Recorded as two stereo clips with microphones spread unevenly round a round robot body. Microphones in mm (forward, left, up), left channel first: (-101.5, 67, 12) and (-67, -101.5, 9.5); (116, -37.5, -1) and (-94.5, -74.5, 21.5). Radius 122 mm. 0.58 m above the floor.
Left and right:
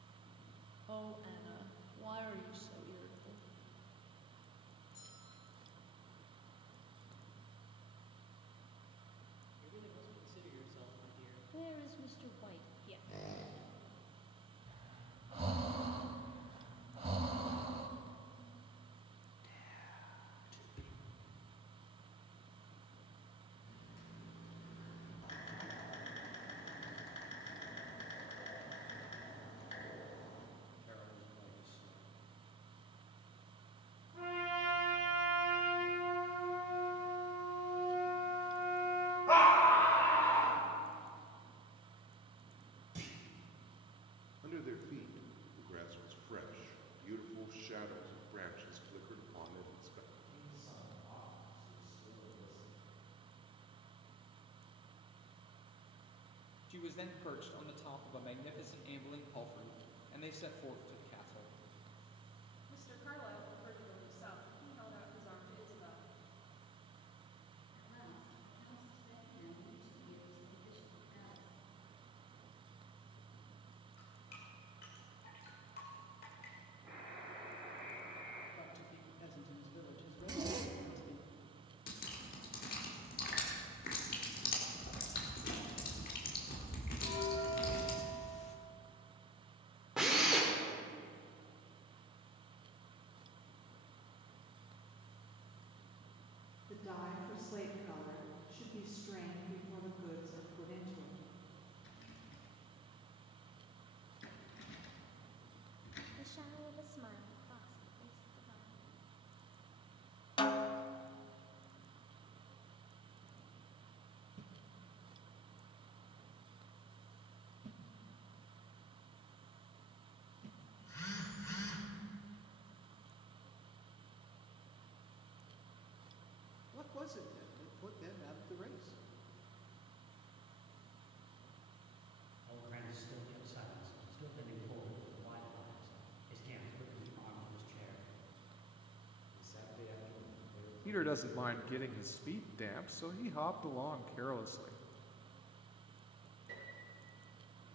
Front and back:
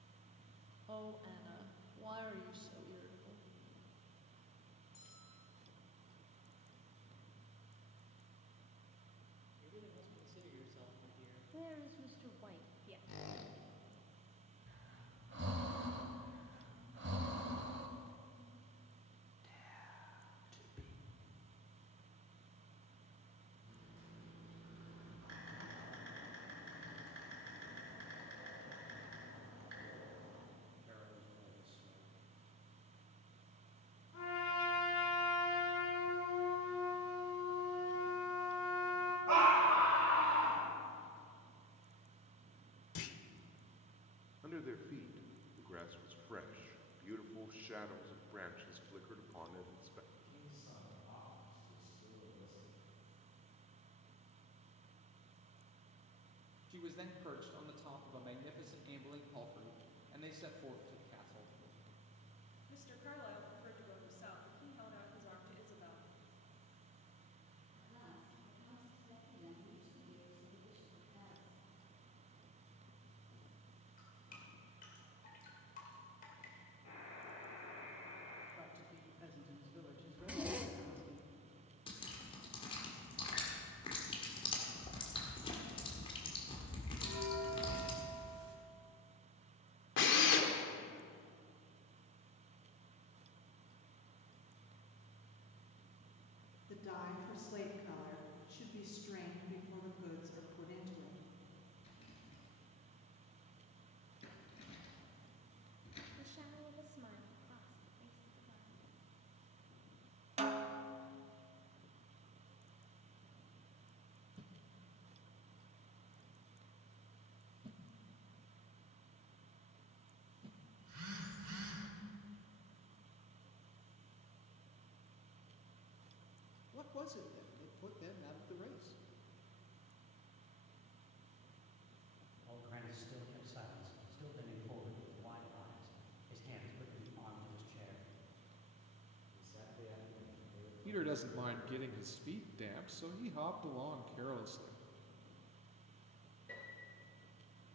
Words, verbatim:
Oh, Anna, why are you so irritable? You really must consider yourself, my dear. Where is Mister White? Yeah. Under their feet, the grass was fresh. Beautiful shadows of branches flickered upon it and spe- King's son Oz stood still and listened. She was then perched on the top of a magnificent ambling palfrey, and they set forth to the castle. Mister Carlyle preferred to go himself. He held out his arm to Isabel. At last, I was expecting them in two years in the Bishop's palace. But to feed the peasant in his village is very interesting. The dye for slate color should be strained before the goods are put into it. The shadow of a smile crossed the face of the vine. What was it then that put them out of the race? Old Grannis still kept silence, still bending forward with wide eyes, his hands gripping the arms of his chair. One Saturday afternoon, they were... Peter doesn't mind getting his feet damp, so he hopped along carelessly.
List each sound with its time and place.
0.9 s a woman speaking: 105° right, 0.8 m
4.9 s a bell: 65° left, 3.5 m
9.6 s a man speaking: 115° right, 1.8 m
11.5 s a woman speaking: 105° left, 0.7 m
13.1 s a squeak: 40° left, 0.9 m
14.7 s breathing: 135° right, 1.2 m
19.4 s whispering: 95° left, 1.7 m
23.6 s a microwave: 130° left, 5.5 m
25.2 s typing on a keyboard: 155° left, 3 m
30.9 s a man speaking: 130° left, 1.4 m
34.1 s a trumpet: 5° right, 5.5 m
39.3 s a scream: 170° left, 2.5 m
43.0 s a clunk: 15° right, 0.7 m
44.4 s a man speaking: 85° right, 1.1 m
50.1 s a man speaking: straight ahead, 3.5 m
56.7 s a man speaking: 125° left, 0.9 m
62.7 s a woman speaking: 35° left, 1.4 m
67.7 s a woman speaking: 130° left, 6 m
74.0 s dripping: 60° left, 2 m
76.8 s a buzzer: straight ahead, 5.5 m
78.5 s a man speaking: 105° left, 1.5 m
80.2 s a zipper: 80° right, 0.8 m
81.9 s dripping: 70° left, 1.5 m
87.0 s a bell: 145° left, 1.3 m
90.0 s a drill: 10° left, 1.5 m
96.7 s a woman speaking: 20° left, 1.4 m
101.8 s a rattle: 80° left, 1.7 m
106.2 s a woman speaking: 130° right, 1.0 m
110.4 s a snare drum: 140° left, 0.6 m
114.4 s a whoosh: 105° right, 0.9 m
120.8 s a phone buzzing: 175° left, 2 m
126.7 s a man speaking: 10° left, 0.8 m
132.5 s a man speaking: 100° right, 3.5 m
139.3 s a man speaking: 120° left, 2 m
140.8 s a man speaking: 165° left, 0.6 m
146.5 s a piano: 75° right, 4 m